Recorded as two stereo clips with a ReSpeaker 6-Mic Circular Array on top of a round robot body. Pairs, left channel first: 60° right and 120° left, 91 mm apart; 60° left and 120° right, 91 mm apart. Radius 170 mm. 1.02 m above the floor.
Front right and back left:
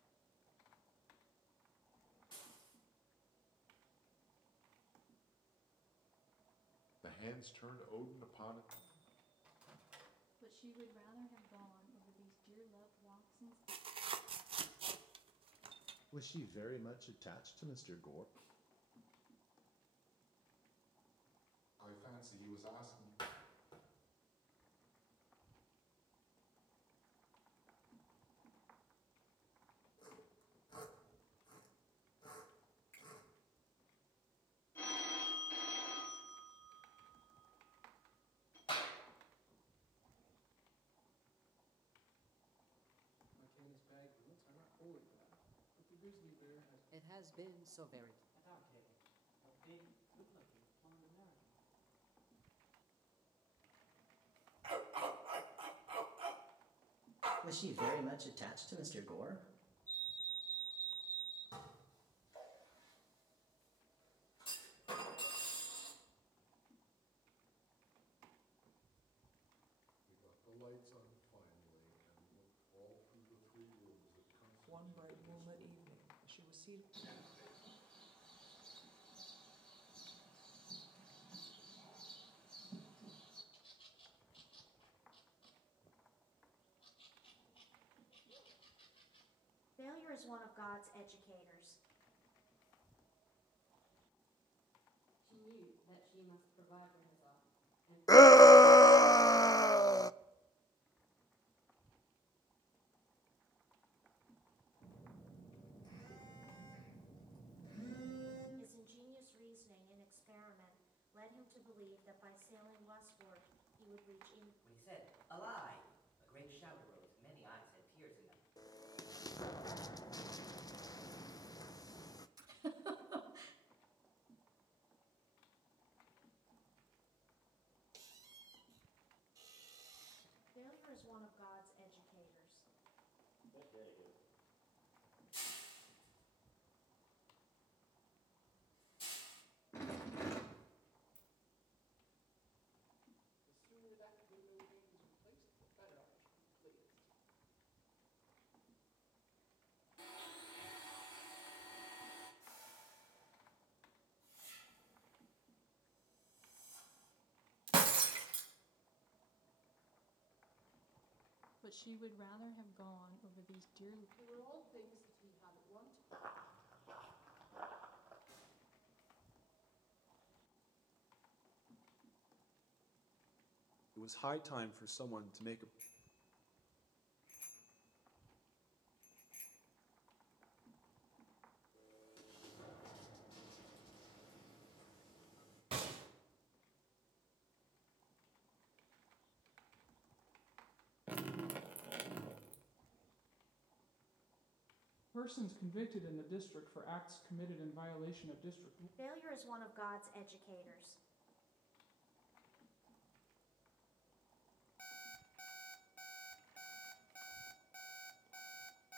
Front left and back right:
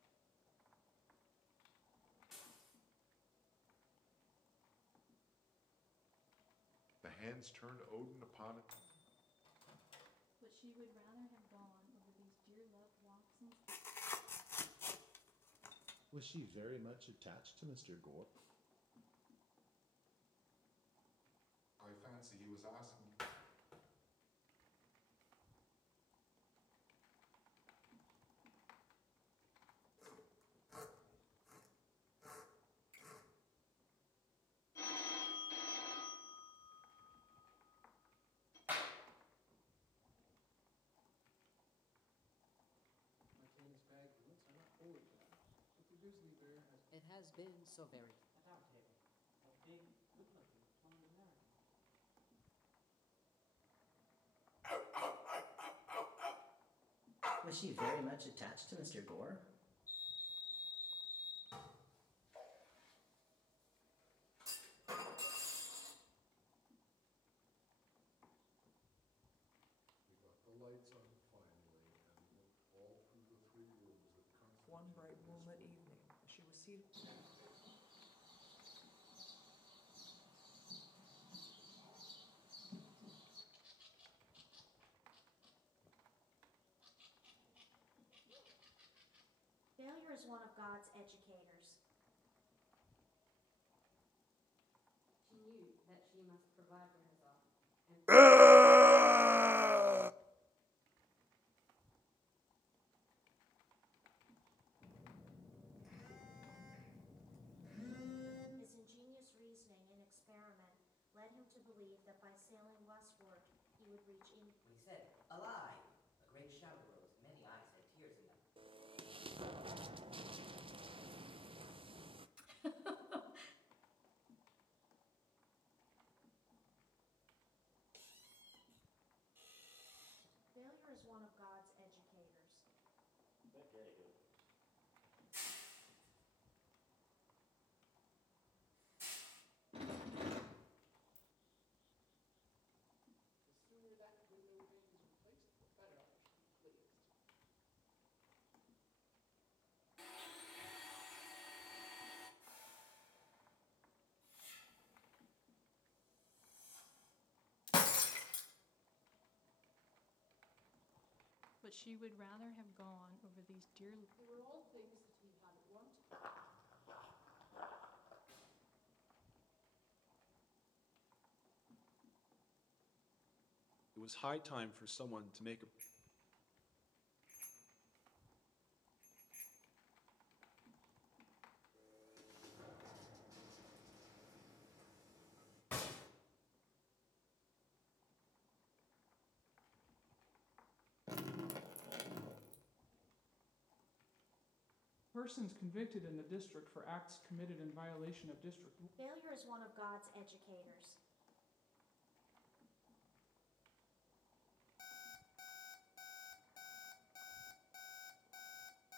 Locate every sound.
2.3 s dishes clattering: 30° right, 8.5 m
7.0 s a man speaking: 35° right, 1.5 m
8.7 s a microwave: 45° left, 2 m
10.4 s a woman speaking: 150° right, 1.8 m
13.7 s tearing paper: 125° left, 0.8 m
16.1 s a man speaking: 105° right, 0.5 m
18.4 s a snare drum: 15° left, 7 m
21.8 s a man speaking: 35° right, 6.5 m
23.2 s a door slam: 25° right, 2.5 m
30.0 s sawing: 30° right, 2 m
32.9 s a finger snap: 120° right, 5.5 m
34.8 s a phone ringing: 5° left, 3.5 m
38.7 s a clap: 50° right, 7.5 m
43.3 s a man speaking: 85° right, 5 m
46.9 s a man speaking: 85° left, 1.2 m
48.3 s a man speaking: 100° right, 5.5 m
54.6 s a dog barking: 140° left, 1.6 m
57.4 s a man speaking: 170° left, 1.6 m
59.9 s a fire alarm: 5° left, 6.5 m
61.5 s dishes clattering: 20° right, 5.5 m
64.5 s a clunk: 70° right, 6.5 m
70.1 s a man speaking: 80° right, 6.5 m
74.7 s a woman speaking: 125° left, 1.8 m
76.9 s a bird: 135° right, 5 m
83.5 s a bird: 45° right, 0.8 m
89.8 s a woman speaking: 120° right, 2 m
95.2 s a woman speaking: 40° right, 4 m
98.1 s a shout: 65° right, 0.6 m
104.8 s a phone buzzing: 35° right, 4.5 m
108.6 s a woman speaking: 175° right, 3.5 m
114.6 s a man speaking: 10° left, 7 m
118.6 s an explosion: 105° right, 0.5 m
122.4 s a giggle: 165° left, 3 m
127.9 s a squeak: 175° left, 0.9 m
130.6 s a woman speaking: 80° right, 1.6 m
133.5 s a rattle: 55° right, 4 m
139.7 s a rattle: 120° right, 0.5 m
141.2 s a ringtone: 5° left, 6.5 m
143.5 s a woman speaking: 85° right, 7 m
150.0 s a blender: 30° right, 3 m
152.4 s a whoosh: 5° right, 8.5 m
157.7 s breaking glass: 95° left, 1.7 m
161.6 s a woman speaking: 20° right, 0.8 m
164.2 s a woman speaking: 115° right, 4 m
166.1 s running footsteps: 15° right, 1.5 m; by 168.2 s 50° left, 3 m
168.3 s a gunshot: 15° right, 8.5 m
174.0 s a man speaking: 20° right, 0.9 m
175.8 s a bicycle bell: 50° right, 2 m
181.7 s an explosion: 70° right, 3.5 m
185.7 s a gunshot: 130° left, 1.2 m
191.1 s dripping: 170° right, 1.1 m
195.1 s a woman speaking: 20° right, 0.9 m
199.0 s a woman speaking: 125° right, 1.5 m
204.8 s an alarm clock: 15° left, 1.0 m